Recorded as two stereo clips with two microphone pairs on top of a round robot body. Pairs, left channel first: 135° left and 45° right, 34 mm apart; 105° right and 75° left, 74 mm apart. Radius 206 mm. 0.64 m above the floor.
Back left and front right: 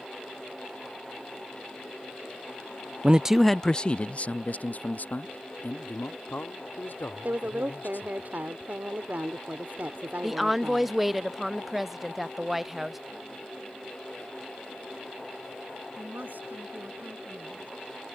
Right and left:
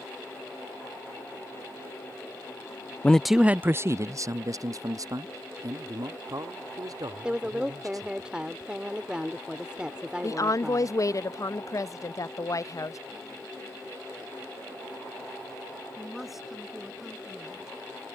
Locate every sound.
3.0 s a man speaking: 45° right; by 8.2 s 110° left
7.2 s a woman speaking: 5° right
10.2 s a woman speaking: 130° right
16.0 s a woman speaking: 15° right